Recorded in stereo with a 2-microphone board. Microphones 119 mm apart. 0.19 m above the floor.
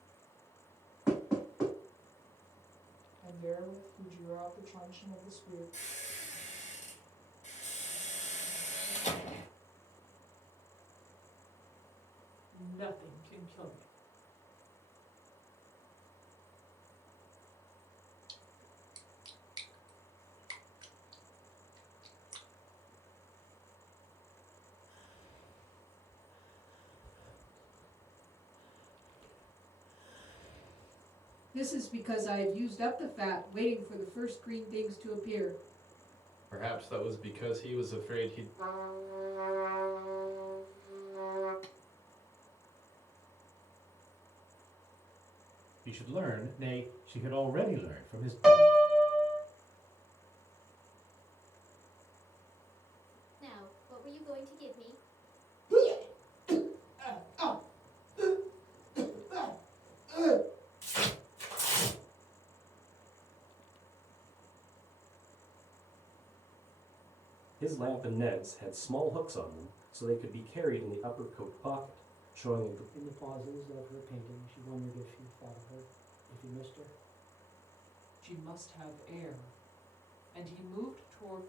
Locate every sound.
1.1 s knocking: centre (ahead or behind), 1.3 m
3.2 s a woman speaking: centre (ahead or behind), 1.8 m
5.7 s a squeak: 80° left, 0.6 m
12.5 s a woman speaking: 45° left (ahead or behind), 1.6 m
18.3 s a splash: 40° right (ahead or behind), 0.6 m
24.9 s whispering: 10° right (ahead or behind), 1.9 m
31.5 s a woman speaking: centre (ahead or behind), 1.4 m
36.5 s a man speaking: centre (ahead or behind), 1.0 m
38.6 s a trumpet: 25° right (ahead or behind), 1.2 m
41.6 s tapping: 20° left (ahead or behind), 1.1 m
45.9 s a man speaking: 20° right (ahead or behind), 1.2 m
48.4 s a piano: 5° right (ahead or behind), 0.6 m
53.4 s a woman speaking: centre (ahead or behind), 1.0 m
55.7 s a shout: 5° left (ahead or behind), 1.6 m
60.8 s tearing paper: 20° left (ahead or behind), 1.3 m
67.6 s a man speaking: 20° right (ahead or behind), 1.3 m
72.9 s a man speaking: 15° left (ahead or behind), 1.1 m
78.2 s a woman speaking: 5° right (ahead or behind), 1.5 m